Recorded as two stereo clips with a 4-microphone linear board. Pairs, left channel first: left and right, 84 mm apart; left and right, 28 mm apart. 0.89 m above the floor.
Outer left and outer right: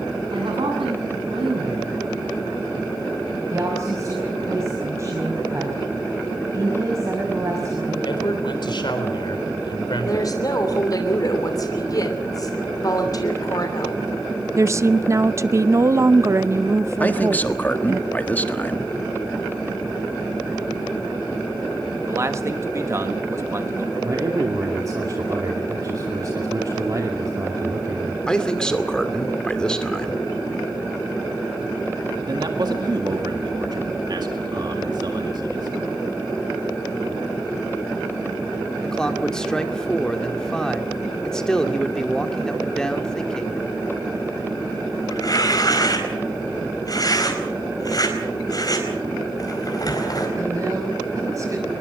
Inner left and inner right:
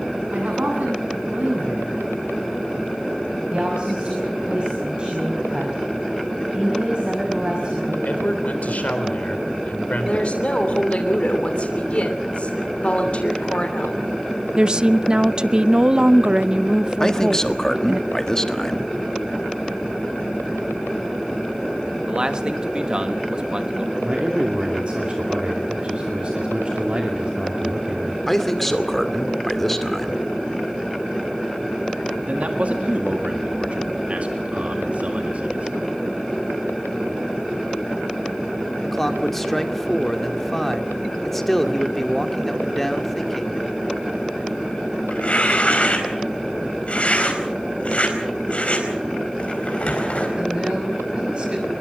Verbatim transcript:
have often wondered. The officers took place in the chamber cut. He is under the left. Edward went to Chalamer. There's no holy Buddha once he begins, volunteered Cornell. There seemed now to be no longer any room for I think so, Carton, by this time. The last thing to be done was plentiful. By every word that such a light, just as much delight in the thought of looking at. I think so, Carton, by this time. Then that wasn't too over important, asked um, The clock would strike four, then five, and still he would be walking up and down thinking.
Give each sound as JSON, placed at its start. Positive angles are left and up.
{"t": 0.3, "sound": "a man speaking", "side_deg": -85, "distance_m": 8.0}
{"t": 3.5, "sound": "a woman speaking", "side_deg": -35, "distance_m": 5.5}
{"t": 8.1, "sound": "a man speaking", "side_deg": 65, "distance_m": 4.5}
{"t": 10.0, "sound": "a woman speaking", "side_deg": 45, "distance_m": 3.0}
{"t": 14.6, "sound": "a woman speaking", "side_deg": -35, "distance_m": 0.7}
{"t": 17.0, "sound": "a man speaking", "side_deg": 20, "distance_m": 1.6}
{"t": 22.1, "sound": "a man speaking", "side_deg": -35, "distance_m": 1.5}
{"t": 24.0, "sound": "a man speaking", "side_deg": -40, "distance_m": 2.5}
{"t": 28.3, "sound": "a man speaking", "side_deg": 10, "distance_m": 2.5}
{"t": 32.3, "sound": "a man speaking", "side_deg": -55, "distance_m": 2.0}
{"t": 38.8, "sound": "a man speaking", "side_deg": 5, "distance_m": 1.9}
{"t": 45.1, "sound": "tearing paper", "side_deg": 50, "distance_m": 4.5}
{"t": 50.4, "sound": "a woman speaking", "side_deg": -40, "distance_m": 6.5}